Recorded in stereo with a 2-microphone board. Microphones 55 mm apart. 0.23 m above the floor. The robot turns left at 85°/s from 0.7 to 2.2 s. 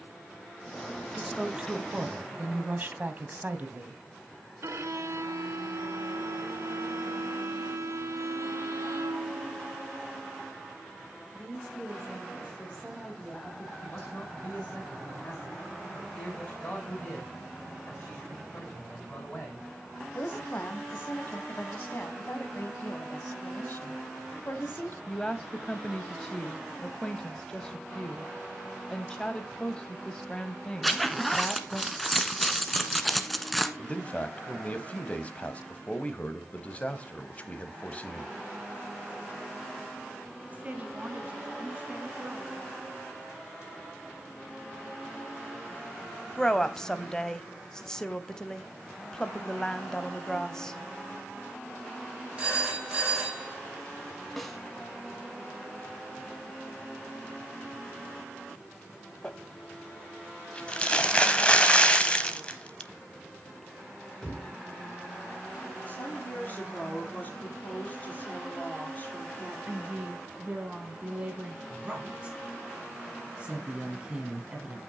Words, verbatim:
He spoke to a porter, then he rushed back excitedly. These skills give some idea of the people. Must not be a second. Here's what God we did. That she should be punished and run away. This plan, the Senator could understand without a great deal of explanation. For he seemed... You asked the company's chief, acquaintance just a few, and chatted close with this grand thing. That was... But in fact, only a few days passed before we heard of the disaster which we had foreseen. He said he wanted to understand growing. Grow up someday, said Cyril bitterly, plumping the lamb down on the grass. Said the young king with evident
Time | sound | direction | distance
1.2 | a woman speaking | straight ahead | 1.8 m
4.6 | a violin | 70° right (ahead or behind) | 1.0 m
11.3 | a woman speaking | centre (ahead or behind) | 6 m
13.8 | a man speaking | 30° left (ahead or behind) | 9 m
20.1 | a woman speaking | 45° left (ahead or behind) | 1.3 m
25.1 | a woman speaking | 15° left (ahead or behind) | 1.0 m
30.8 | a zipper | centre (ahead or behind) | 1.1 m
33.8 | a man speaking | 25° left (ahead or behind) | 1.2 m
40.5 | a woman speaking | 30° right (ahead or behind) | 2 m
46.4 | a woman speaking | 10° left (ahead or behind) | 1.0 m
52.4 | a phone ringing | 20° right (ahead or behind) | 4 m
54.4 | a snare drum | 5° left (ahead or behind) | 1.8 m
59.2 | crumpling | 20° left (ahead or behind) | 1.0 m
64.2 | a thud | 10° left (ahead or behind) | 8 m
65.9 | a woman speaking | 30° left (ahead or behind) | 6.5 m
69.7 | a woman speaking | 20° right (ahead or behind) | 1.5 m
71.7 | a woman speaking | 20° right (ahead or behind) | 4.5 m